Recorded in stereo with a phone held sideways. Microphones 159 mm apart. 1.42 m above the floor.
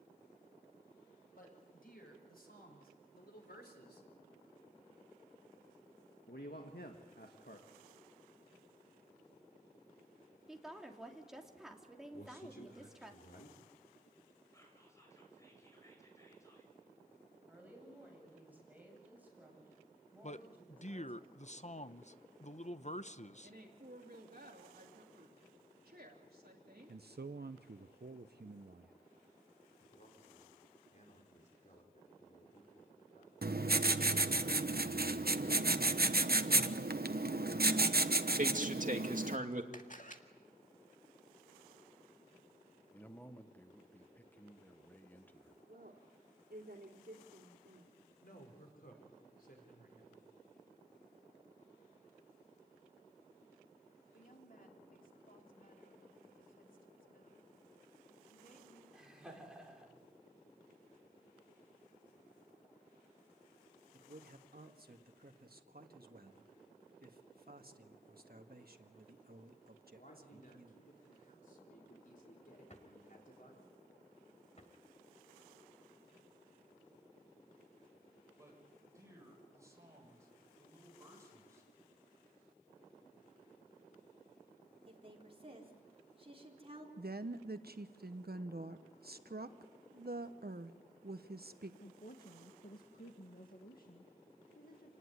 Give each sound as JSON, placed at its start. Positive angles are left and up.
{"t": 1.4, "sound": "a man speaking", "side_deg": 60, "distance_m": 7.5}
{"t": 6.3, "sound": "a man speaking", "side_deg": 80, "distance_m": 1.8}
{"t": 10.5, "sound": "a woman speaking", "side_deg": 0, "distance_m": 3.0}
{"t": 12.1, "sound": "a man speaking", "side_deg": 90, "distance_m": 3.5}
{"t": 14.5, "sound": "whispering", "side_deg": 20, "distance_m": 8.0}
{"t": 17.5, "sound": "a woman speaking", "side_deg": -10, "distance_m": 8.5}
{"t": 20.2, "sound": "a man speaking", "side_deg": 45, "distance_m": 0.8}
{"t": 23.4, "sound": "a woman speaking", "side_deg": -85, "distance_m": 3.0}
{"t": 26.9, "sound": "a man speaking", "side_deg": -85, "distance_m": 0.7}
{"t": 29.8, "sound": "a man speaking", "side_deg": 50, "distance_m": 4.5}
{"t": 33.4, "sound": "writing", "side_deg": -75, "distance_m": 1.0}
{"t": 38.4, "sound": "a man speaking", "side_deg": -55, "distance_m": 2.5}
{"t": 39.7, "sound": "a camera shutter", "side_deg": 55, "distance_m": 1.8}
{"t": 42.9, "sound": "a man speaking", "side_deg": 10, "distance_m": 1.1}
{"t": 45.7, "sound": "a woman speaking", "side_deg": -85, "distance_m": 3.0}
{"t": 48.2, "sound": "a woman speaking", "side_deg": 65, "distance_m": 5.0}
{"t": 54.1, "sound": "a woman speaking", "side_deg": 60, "distance_m": 3.5}
{"t": 58.9, "sound": "laughter", "side_deg": -5, "distance_m": 5.0}
{"t": 63.9, "sound": "a man speaking", "side_deg": -70, "distance_m": 1.6}
{"t": 70.0, "sound": "a man speaking", "side_deg": 60, "distance_m": 4.0}
{"t": 72.7, "sound": "a drawer", "side_deg": 45, "distance_m": 2.0}
{"t": 78.4, "sound": "a man speaking", "side_deg": -15, "distance_m": 7.5}
{"t": 84.8, "sound": "a woman speaking", "side_deg": -35, "distance_m": 4.0}
{"t": 87.0, "sound": "a woman speaking", "side_deg": -75, "distance_m": 1.0}
{"t": 91.8, "sound": "a woman speaking", "side_deg": 70, "distance_m": 1.9}